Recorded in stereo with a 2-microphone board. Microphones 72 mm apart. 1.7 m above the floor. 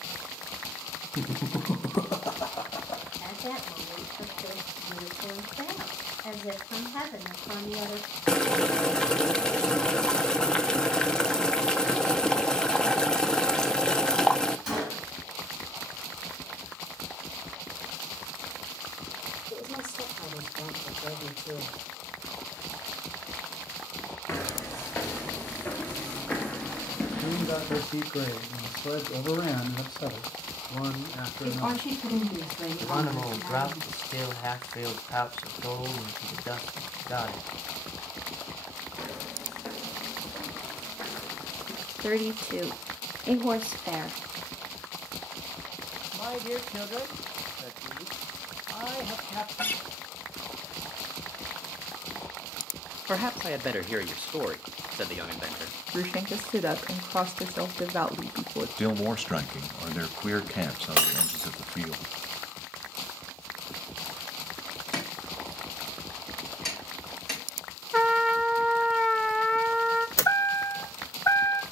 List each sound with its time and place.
1.1 s laughter: 10° left (ahead or behind), 1.0 m; by 3.1 s 75° left (ahead or behind), 1.0 m
3.2 s a woman speaking: 40° left (ahead or behind), 4 m
8.3 s boiling: 10° left (ahead or behind), 0.7 m
14.7 s a gunshot: 5° right (ahead or behind), 4 m
19.5 s a woman speaking: 20° left (ahead or behind), 4.5 m
24.3 s footsteps: 35° left (ahead or behind), 2 m; by 27.8 s 10° left (ahead or behind), 2.5 m
27.2 s a man speaking: 70° left (ahead or behind), 1.1 m
31.4 s a woman speaking: 15° left (ahead or behind), 5 m
32.8 s a man speaking: 35° left (ahead or behind), 1.2 m
39.0 s footsteps: 10° right (ahead or behind), 2.5 m; by 41.8 s 35° left (ahead or behind), 4.5 m
42.0 s a woman speaking: 15° right (ahead or behind), 0.9 m
46.1 s a man speaking: 5° left (ahead or behind), 1.5 m
49.6 s a guitar: 25° left (ahead or behind), 0.7 m
53.1 s a man speaking: 20° right (ahead or behind), 0.7 m
55.9 s a woman speaking: 30° right (ahead or behind), 0.6 m
58.8 s a man speaking: centre (ahead or behind), 0.7 m
61.0 s breaking glass: 15° right (ahead or behind), 1.4 m
64.9 s chopping: 5° left (ahead or behind), 5 m
67.9 s a trumpet: centre (ahead or behind), 0.6 m
70.2 s a chime: 45° left (ahead or behind), 0.7 m